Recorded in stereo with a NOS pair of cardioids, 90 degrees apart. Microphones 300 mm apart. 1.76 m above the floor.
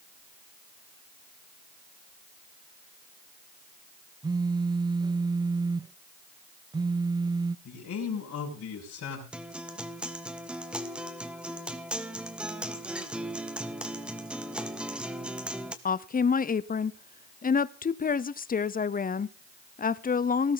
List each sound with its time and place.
4.2 s a phone buzzing: 15° right, 0.6 m
7.7 s a man speaking: 55° left, 6 m
9.3 s a guitar: 5° right, 1.6 m
15.8 s a woman speaking: 30° left, 0.8 m